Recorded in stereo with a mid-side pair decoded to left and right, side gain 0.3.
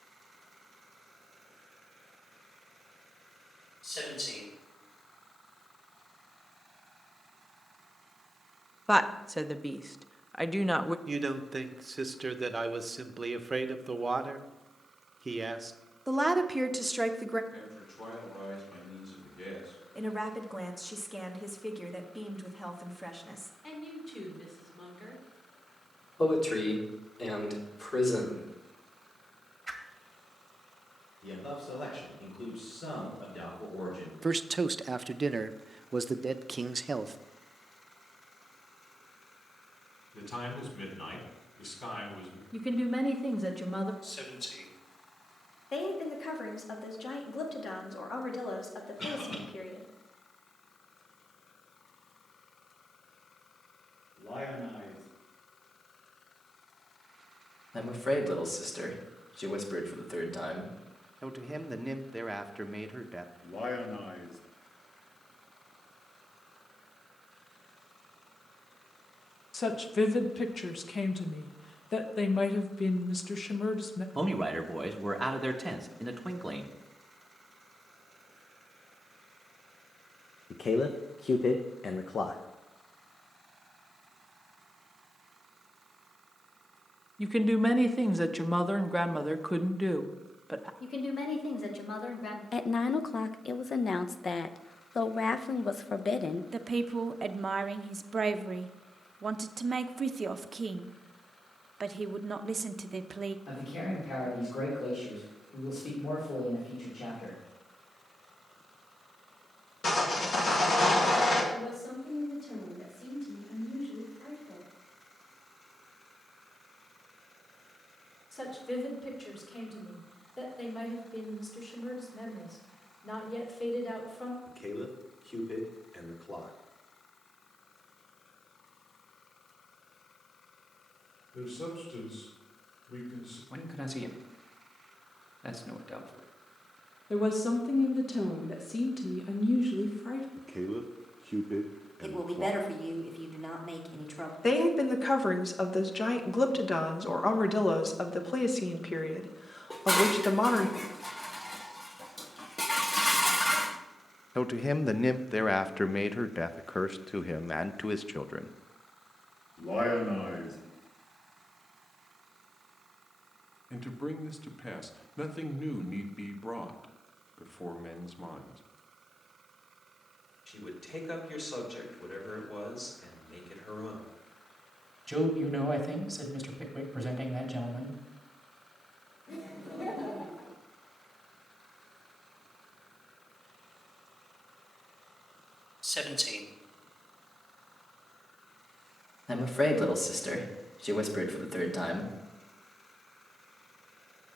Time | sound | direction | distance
3.8 | a man speaking | 45° left | 3 m
8.9 | a woman speaking | 5° right | 0.6 m
11.1 | a man speaking | 40° right | 0.8 m
16.1 | a woman speaking | 15° right | 1.0 m
17.5 | a man speaking | 60° left | 4 m
19.9 | a woman speaking | 10° left | 1.3 m
23.6 | a woman speaking | 45° left | 3 m
26.2 | a man speaking | 45° left | 2.5 m
29.7 | a whoosh | 20° right | 1.6 m
31.2 | a man speaking | 60° left | 4.5 m
34.2 | a man speaking | 45° right | 0.5 m
40.1 | a man speaking | 55° left | 4 m
42.5 | a woman speaking | 15° left | 1.2 m
44.0 | a man speaking | 60° left | 2.5 m
45.7 | a woman speaking | 65° left | 1.8 m
49.0 | a cough | 60° left | 4.5 m
54.2 | a man speaking | 65° left | 3.5 m
57.7 | a man speaking | 50° left | 2 m
61.2 | a man speaking | 15° right | 1.0 m
63.4 | a man speaking | 60° left | 1.5 m
69.5 | a woman speaking | 55° left | 1.0 m
74.2 | a man speaking | 15° right | 1.0 m
80.5 | a man speaking | 60° left | 0.7 m
87.2 | a woman speaking | 5° right | 0.8 m
90.8 | a woman speaking | 65° left | 1.7 m
92.5 | a woman speaking | 55° left | 0.6 m
96.5 | a woman speaking | 50° right | 0.5 m
103.5 | a man speaking | 60° left | 3 m
109.8 | sawing | 70° left | 2 m
111.5 | a woman speaking | 65° left | 4 m
118.3 | a woman speaking | 40° left | 2.5 m
124.5 | a man speaking | 30° left | 2.5 m
131.3 | a man speaking | 55° left | 3.5 m
133.5 | a man speaking | 25° left | 1.6 m
137.1 | a woman speaking | 45° left | 1.4 m
140.4 | a man speaking | 15° right | 0.7 m
142.0 | a woman speaking | 10° left | 2.5 m
144.4 | a woman speaking | 45° left | 1.2 m
149.7 | dishes clattering | 20° left | 1.1 m
154.3 | a man speaking | 25° left | 0.6 m
159.6 | a man speaking | 60° left | 3 m
163.7 | a man speaking | 15° left | 1.3 m
170.5 | a man speaking | 45° left | 3 m
175.1 | a man speaking | 10° right | 2 m
179.3 | laughter | 55° left | 3 m
185.8 | a man speaking | 10° left | 1.6 m
189.3 | a man speaking | 45° left | 2 m